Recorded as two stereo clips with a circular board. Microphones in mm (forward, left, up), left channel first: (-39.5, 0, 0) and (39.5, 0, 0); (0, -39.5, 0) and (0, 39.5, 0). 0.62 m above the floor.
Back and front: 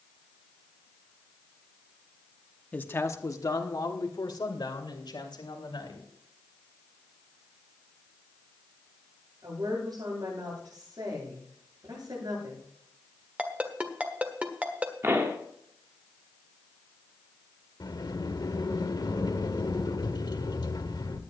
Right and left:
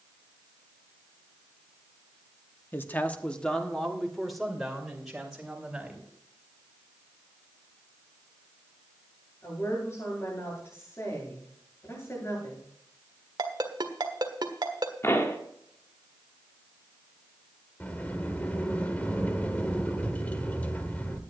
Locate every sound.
2.7 s a man speaking: 125° right, 1.0 m; by 6.1 s 170° left, 4 m
9.4 s a woman speaking: 35° right, 8.5 m
13.4 s a ringtone: 70° left, 1.5 m
15.0 s a pop: 45° right, 1.8 m
17.8 s a sliding door: 160° right, 1.4 m